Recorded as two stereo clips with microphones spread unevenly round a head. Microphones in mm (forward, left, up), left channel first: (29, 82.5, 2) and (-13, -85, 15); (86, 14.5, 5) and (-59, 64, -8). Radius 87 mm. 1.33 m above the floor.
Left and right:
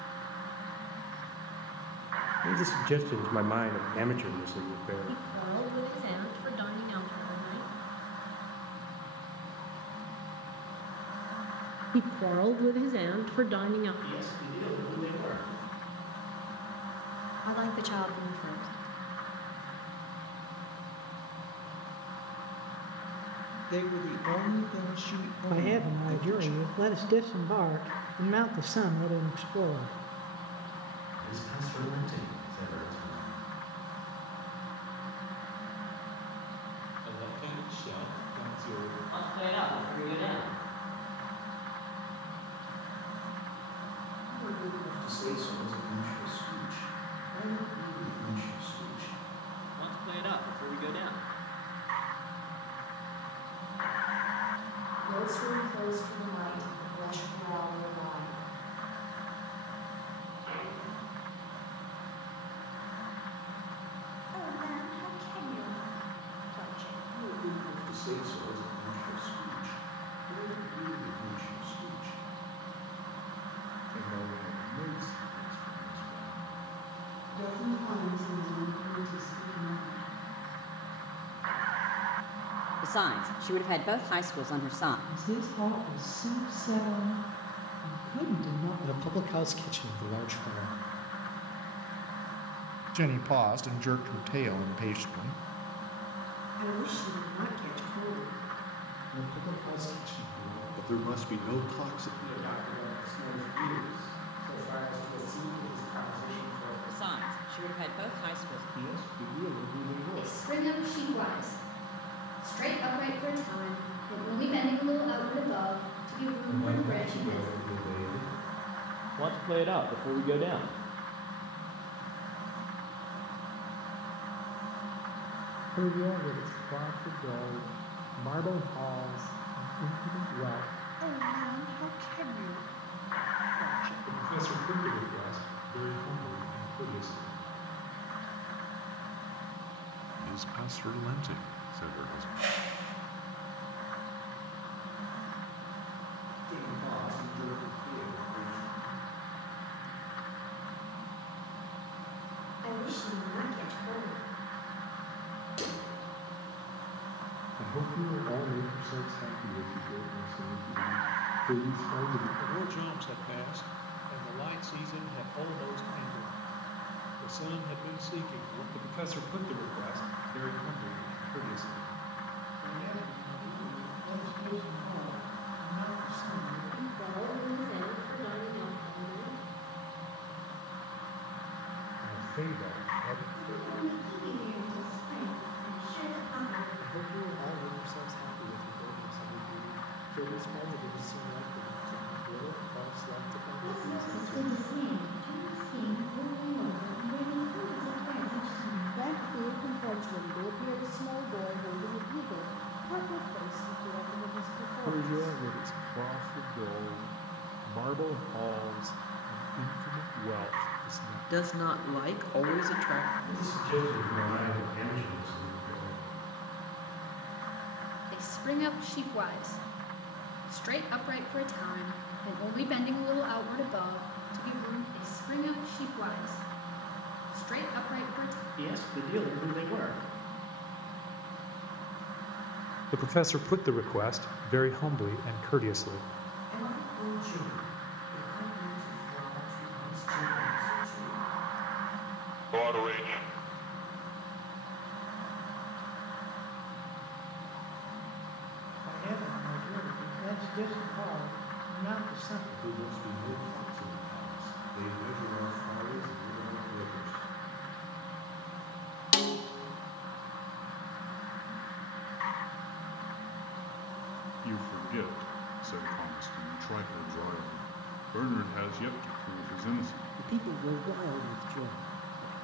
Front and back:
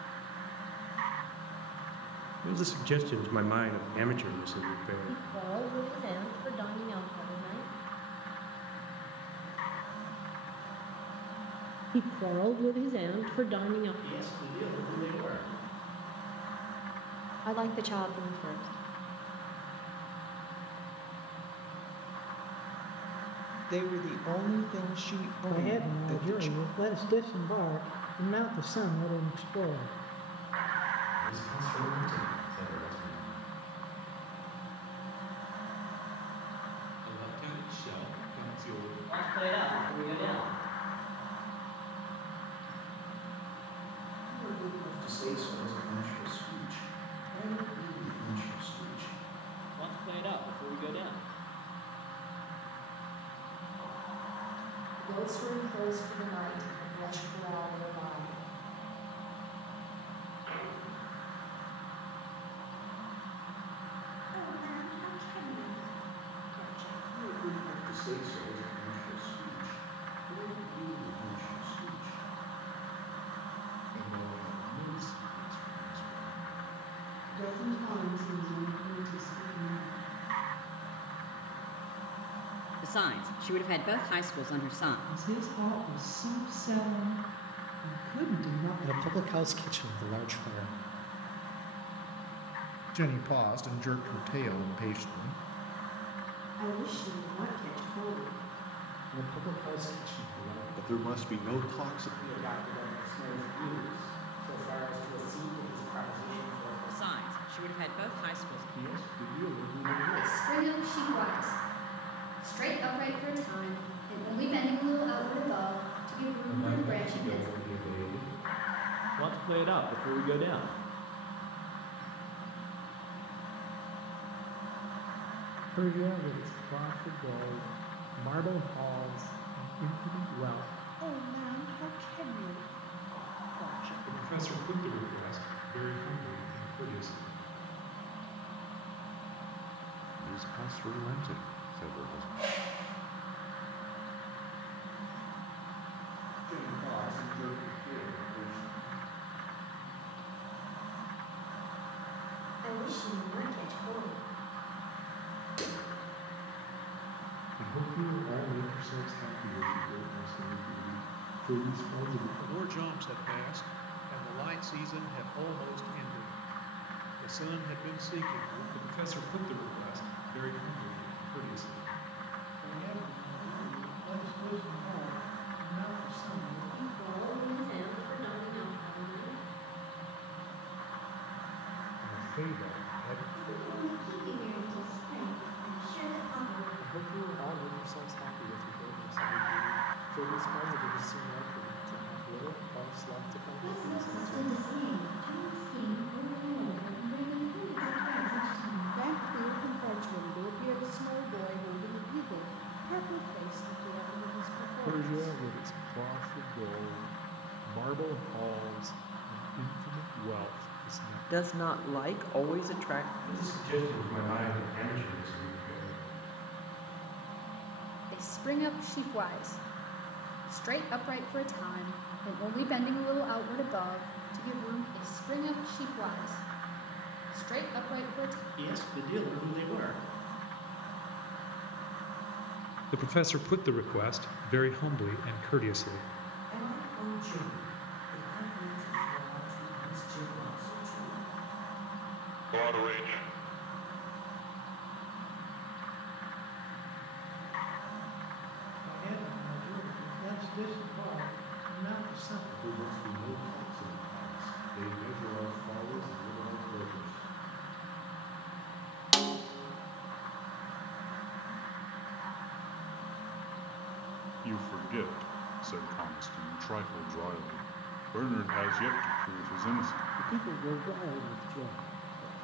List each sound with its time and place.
2.4 s a man speaking: straight behind, 0.8 m
5.1 s a woman speaking: 115° right, 1.4 m
11.9 s a woman speaking: 140° right, 0.5 m
14.0 s a man speaking: 85° left, 6 m
17.4 s a woman speaking: 65° left, 1.2 m
23.7 s a woman speaking: 75° left, 1.5 m
25.5 s a man speaking: 70° right, 0.6 m
31.2 s a man speaking: 65° left, 6.5 m
37.0 s a man speaking: 130° left, 3 m
39.1 s a man speaking: 90° left, 9 m
44.3 s a man speaking: 105° left, 7.5 m
49.8 s a man speaking: 140° right, 1.3 m
55.0 s a woman speaking: 95° left, 4.5 m
60.5 s a clunk: 170° right, 1.8 m
64.3 s a woman speaking: 165° left, 3.5 m
67.1 s a man speaking: 160° right, 5 m
73.9 s a man speaking: 175° left, 2 m
77.3 s a woman speaking: 110° left, 6 m
82.8 s a woman speaking: 10° left, 0.6 m
85.1 s a woman speaking: 140° left, 1.7 m
88.8 s a man speaking: 125° left, 1.2 m
93.0 s a man speaking: 60° right, 0.7 m
96.6 s a woman speaking: 130° right, 3.5 m
99.1 s a man speaking: 80° left, 2 m
100.8 s a man speaking: 65° left, 1.7 m
102.2 s a man speaking: 85° left, 4.5 m
106.9 s a woman speaking: 170° right, 1.2 m
108.8 s a man speaking: 165° right, 1.1 m
110.2 s a woman speaking: 125° left, 3.5 m
116.5 s a man speaking: 115° left, 7.5 m
119.2 s a man speaking: 170° right, 0.7 m
125.7 s a man speaking: 145° left, 1.0 m
131.0 s a woman speaking: 145° right, 1.3 m
134.1 s a man speaking: 135° left, 3.5 m
140.2 s a man speaking: 115° right, 0.7 m
142.4 s a whoosh: 135° right, 2.5 m
146.5 s a man speaking: 160° right, 3 m
152.6 s a woman speaking: 95° left, 6 m
155.6 s a clap: 135° left, 5.5 m
157.6 s a man speaking: 155° left, 1.7 m
162.4 s a man speaking: 135° left, 1.2 m
168.7 s a man speaking: 170° left, 1.9 m
172.6 s a man speaking: 160° right, 2 m
176.7 s a woman speaking: 150° left, 4 m
182.0 s a man speaking: 25° left, 1.2 m
183.3 s a woman speaking: 95° left, 6 m
186.8 s a man speaking: 50° left, 1.7 m
193.6 s a woman speaking: 135° left, 3.5 m
199.0 s a woman speaking: 145° left, 1.0 m
204.8 s a man speaking: 165° right, 0.7 m
211.3 s a woman speaking: 60° left, 1.1 m
213.2 s a man speaking: 85° left, 8.5 m
218.1 s a woman speaking: 55° left, 1.4 m
224.9 s a woman speaking: 100° left, 2.5 m
228.6 s a man speaking: 175° left, 2 m
232.9 s a man speaking: straight ahead, 0.6 m
236.5 s a man speaking: 85° left, 7 m
242.5 s a man speaking: 170° left, 1.3 m
248.9 s a man speaking: 160° left, 3 m
252.5 s a man speaking: 160° right, 3.5 m
259.1 s a snare drum: 65° left, 1.1 m
264.4 s a man speaking: 70° left, 0.8 m
270.2 s a man speaking: 115° right, 0.6 m